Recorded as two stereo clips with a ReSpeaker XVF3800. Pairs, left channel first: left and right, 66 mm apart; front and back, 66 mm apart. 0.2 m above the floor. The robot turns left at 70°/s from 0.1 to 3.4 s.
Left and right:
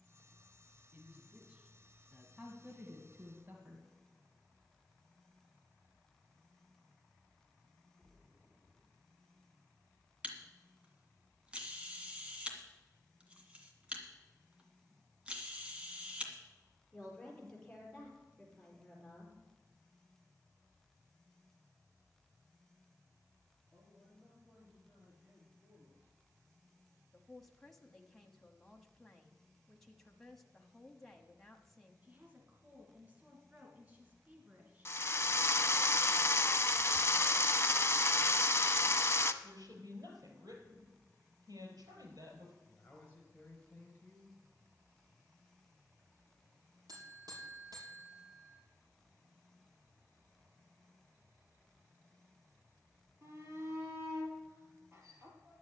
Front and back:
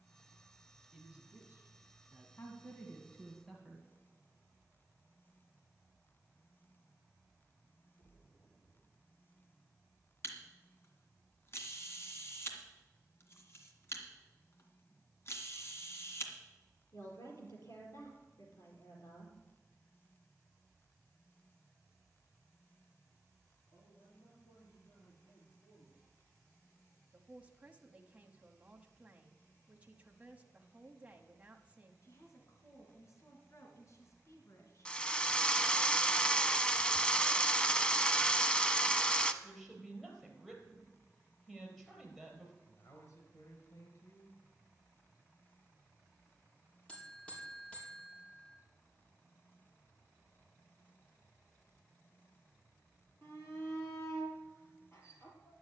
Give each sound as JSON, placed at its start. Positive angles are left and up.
{"t": 0.9, "sound": "a man speaking", "azimuth_deg": -105, "distance_m": 1.7}
{"t": 2.4, "sound": "a woman speaking", "azimuth_deg": -10, "distance_m": 1.7}
{"t": 8.0, "sound": "a splash", "azimuth_deg": 5, "distance_m": 4.0}
{"t": 10.2, "sound": "a camera shutter", "azimuth_deg": -25, "distance_m": 1.9}
{"t": 16.9, "sound": "a woman speaking", "azimuth_deg": 10, "distance_m": 4.5}
{"t": 23.7, "sound": "a man speaking", "azimuth_deg": 0, "distance_m": 5.0}
{"t": 27.1, "sound": "a man speaking", "azimuth_deg": 165, "distance_m": 1.0}
{"t": 32.0, "sound": "a woman speaking", "azimuth_deg": -30, "distance_m": 2.0}
{"t": 34.9, "sound": "a drill", "azimuth_deg": 65, "distance_m": 0.6}
{"t": 39.4, "sound": "a woman speaking", "azimuth_deg": -90, "distance_m": 3.5}
{"t": 42.6, "sound": "a man speaking", "azimuth_deg": 25, "distance_m": 3.5}
{"t": 46.9, "sound": "a buzzer", "azimuth_deg": -75, "distance_m": 3.0}
{"t": 53.2, "sound": "a shout", "azimuth_deg": -45, "distance_m": 4.0}